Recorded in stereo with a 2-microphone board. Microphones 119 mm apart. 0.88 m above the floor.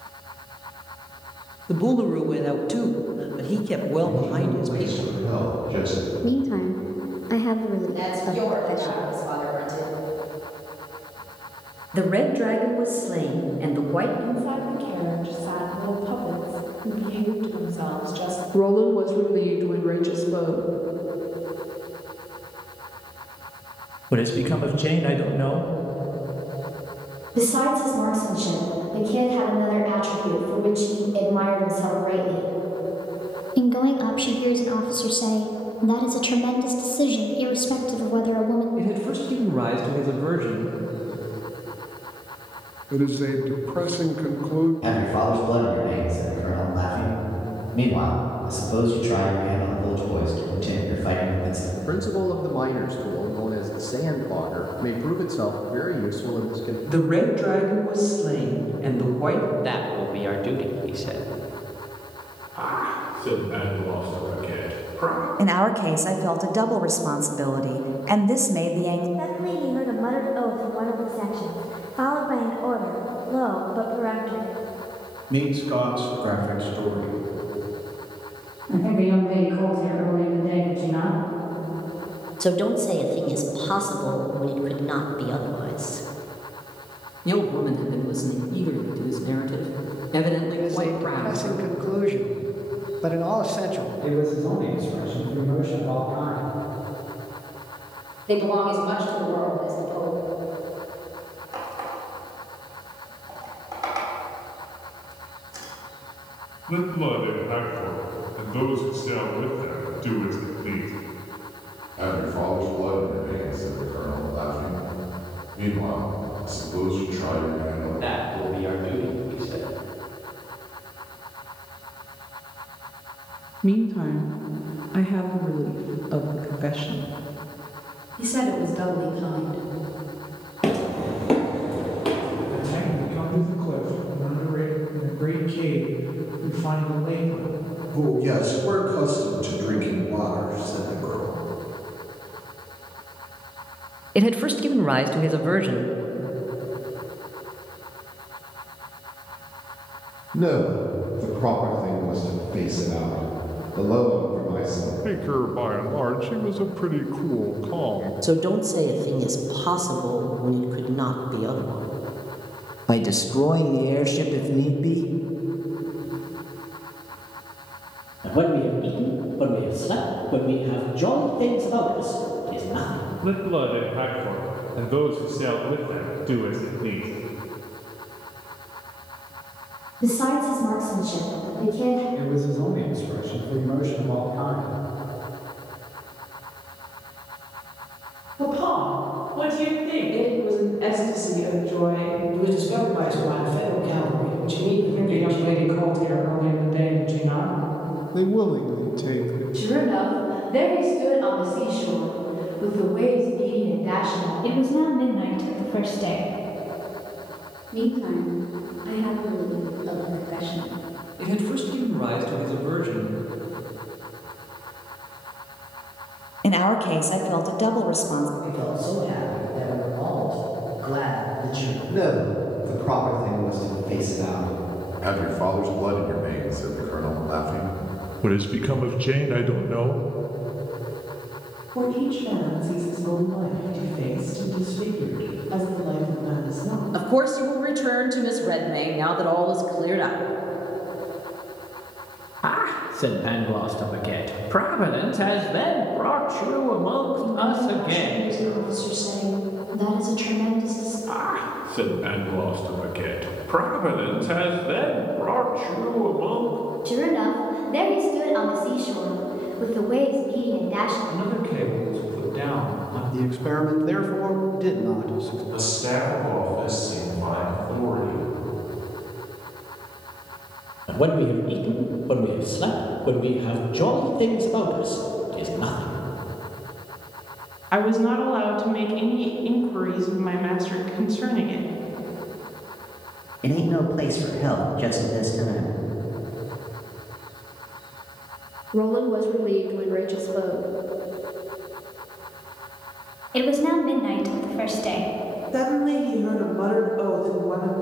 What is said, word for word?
The Boolaroo went out too, but he kept well behind his people. Meantime, I have the relief. That's your job, his father grunted. The red dragon was slain, and the white inside the carriage sat little puppets who behaved themselves just like Roland was relieved when Rachel spoke. What has become of Jane, I don't know. Besides his marksmanship, the kid had another attribute for which he admired himself greatly. In going up, she hears an officer say, "That is a tremendous decision, irrespective of whether a woman..." It had first given rise to his aversion. It is a depressing conclusion. Have your father's blood in your veins, said the colonel, laughing. Meanwhile, I suppose you try your hand on village boys to pretend you're fighting against them. The principle of the miners' school, known as the sandbogger, may prove itself very useful in this case. The red dragon was slain, and the white... That will be our duty, he said. Ah, said Madame Lost. In our case, I felt a double responsibility, and this made the anxiety. Suddenly he heard a muttered oath in one of the sections, followed by an order, low but peremptory. Meet Scott's graphic story. I think a young lady called here early in the day, did you not? So don't say a thing is possible when it could not be otherwise. The old woman had been listening eagerly to his narrative, evidently quite proud. It is a depressing conclusion, but in all essential. It was his only expression of emotion of all kind. They belong as much to the world as the Pope. Let blood and Hector, and those who sail with them, do as they please. Have your father's blood in your veins, said the colonel, laughing. Meanwhile, I suppose you try your hand on... That will be our duty, he said. Meantime, I have the relief of the confession. He said it was doubly kind. The time we come to the cliff, and underrated in a great cave, we find a lake. Oh, yes, we're accustomed to drinking water, said the girl. It had first given rise to his aversion. No, the proper thing was to face it out. Alone for myself. Take her by and large, she was a pretty cool calm. So don't say a thing is possible when it could not be otherwise. By destroying the airship if need be? And when we have eaten, when we have slept, when we have jolly things about us, it is nothing. Let blood and Hector, and those who sailed with them, do as they please. Besides his marksmanship, the kid... It was his only expression for emotion of all kind. Papa, what do you think? It was an ecstasy of joy. It was discovered by a squad of federal cavalry, which immediately... The young lady called here early in the day, did she not? They willingly take it. Sure enough, there he stood on the seashore, with the waves beating and dashing. It was now midnight of the first day. Meantime, I have a relief of the confession. It had first given rise to his aversion. In our case, I felt a double responsibility. I felt so happy that we were all glad that you... No, the proper thing was to face it out. Have your father's blood in your veins, said the colonel, laughing. What has become of Jane, I don't know. For each man sees his own life defaced and disfigured, as the life of man is not. Of course you will return to Miss Redmayne now that all is cleared up. Ah, said Pangloss to Paquette. Providence has then brought you amongst us again. The officer saying, that is a tremendous... Ah, said Pangloss to Paquette. Providence has then brought you among... Sure enough, there he stood on the seashore, with the waves beating and dashing. Another cable was put down. The experiment, therefore, did not succeed. The staff of office seemed by authority. And when we have eaten, when we have slept, when we have jolly things about us, it is nothing. I was not allowed to make any inquiries of my master concerning it. It ain't no place for hell just at this time. Roland was relieved when Rachel spoke. It was now midnight of the first day. Suddenly he heard a muttered oath in one of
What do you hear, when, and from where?
1.7 s a woman speaking: 5° left (ahead or behind), 0.8 m
4.0 s a man speaking: 45° right (ahead or behind), 1.7 m
6.2 s a woman speaking: 30° left (ahead or behind), 0.5 m
7.9 s a woman speaking: 30° right (ahead or behind), 2.5 m
11.9 s a woman speaking: 15° right (ahead or behind), 0.9 m
14.2 s a woman speaking: 65° right (ahead or behind), 1.3 m
18.5 s a woman speaking: 30° left (ahead or behind), 0.8 m
24.1 s a man speaking: 20° left (ahead or behind), 0.9 m
27.4 s a woman speaking: 70° right (ahead or behind), 2 m
33.6 s a woman speaking: 45° left (ahead or behind), 0.7 m
38.8 s a man speaking: 25° right (ahead or behind), 0.6 m
42.9 s a man speaking: 15° right (ahead or behind), 0.7 m
44.8 s a man speaking: 60° left (ahead or behind), 1.4 m
51.8 s a man speaking: 30° left (ahead or behind), 0.5 m
56.9 s a woman speaking: 5° right (ahead or behind), 1.9 m
59.6 s a man speaking: centre (ahead or behind), 0.9 m
62.5 s a man speaking: 15° right (ahead or behind), 2.5 m
65.4 s a woman speaking: 25° right (ahead or behind), 0.5 m
69.2 s a woman speaking: 5° right (ahead or behind), 0.6 m
75.3 s a man speaking: 45° right (ahead or behind), 1.4 m
78.7 s a woman speaking: 35° right (ahead or behind), 2 m
82.4 s a woman speaking: 5° left (ahead or behind), 1.0 m
87.2 s a man speaking: 35° left (ahead or behind), 1.0 m
90.5 s a man speaking: 5° right (ahead or behind), 0.8 m
94.0 s a man speaking: 30° right (ahead or behind), 1.7 m
98.3 s a woman speaking: 70° right (ahead or behind), 2 m
101.5 s a running tap: 35° right (ahead or behind), 1.5 m
106.7 s a man speaking: 75° left (ahead or behind), 1.1 m
112.0 s a man speaking: 70° right (ahead or behind), 2.5 m
118.0 s a man speaking: 15° right (ahead or behind), 2.5 m
123.6 s a woman speaking: 5° left (ahead or behind), 0.5 m
128.2 s a woman speaking: 15° right (ahead or behind), 2 m
130.6 s footsteps: centre (ahead or behind), 1.3 m; by 133.1 s 5° left (ahead or behind), 2.5 m
132.5 s a man speaking: 20° left (ahead or behind), 1.6 m
137.9 s a man speaking: 20° right (ahead or behind), 1.7 m
144.2 s a man speaking: 10° right (ahead or behind), 0.5 m
150.3 s a man speaking: 10° right (ahead or behind), 1.0 m
155.0 s a man speaking: 5° right (ahead or behind), 0.5 m
158.2 s a woman speaking: 30° right (ahead or behind), 0.6 m
162.9 s a man speaking: 30° left (ahead or behind), 0.5 m
168.2 s a man speaking: 60° left (ahead or behind), 0.9 m
173.2 s a man speaking: 60° right (ahead or behind), 0.5 m
180.0 s a woman speaking: 30° left (ahead or behind), 1.6 m
182.1 s a man speaking: 30° right (ahead or behind), 1.8 m
188.4 s a woman speaking: 70° right (ahead or behind), 2.5 m
190.1 s a woman speaking: 30° left (ahead or behind), 2.5 m
192.3 s a man speaking: 55° right (ahead or behind), 2.5 m
194.8 s a woman speaking: 75° right (ahead or behind), 2 m
198.1 s a man speaking: 40° left (ahead or behind), 0.6 m
199.5 s a woman speaking: 5° right (ahead or behind), 1.8 m
204.4 s a woman speaking: 40° left (ahead or behind), 0.8 m
207.7 s a woman speaking: 45° right (ahead or behind), 2.5 m
211.2 s a man speaking: 45° right (ahead or behind), 1.1 m
216.4 s a woman speaking: 65° left (ahead or behind), 0.7 m
218.4 s a man speaking: 45° right (ahead or behind), 1.3 m
221.9 s a man speaking: 15° right (ahead or behind), 2.5 m
225.0 s a man speaking: 20° right (ahead or behind), 1.6 m
228.2 s a man speaking: 10° right (ahead or behind), 0.6 m
231.8 s a woman speaking: 35° right (ahead or behind), 1.8 m
236.9 s a woman speaking: 35° right (ahead or behind), 0.8 m
242.4 s a man speaking: 30° left (ahead or behind), 0.6 m
247.2 s a woman speaking: 40° right (ahead or behind), 2 m
251.1 s a man speaking: 15° right (ahead or behind), 1.1 m
256.9 s a woman speaking: 10° right (ahead or behind), 1.6 m
261.1 s a man speaking: 15° right (ahead or behind), 2.0 m
263.1 s a man speaking: centre (ahead or behind), 1.0 m
265.5 s a man speaking: 55° right (ahead or behind), 2.5 m
270.9 s a man speaking: 50° left (ahead or behind), 0.9 m
277.7 s a woman speaking: 5° right (ahead or behind), 1.2 m
283.4 s a man speaking: 20° left (ahead or behind), 1.1 m
288.7 s a woman speaking: 20° right (ahead or behind), 0.8 m
293.3 s a woman speaking: centre (ahead or behind), 1.5 m
295.5 s a woman speaking: 5° left (ahead or behind), 1.2 m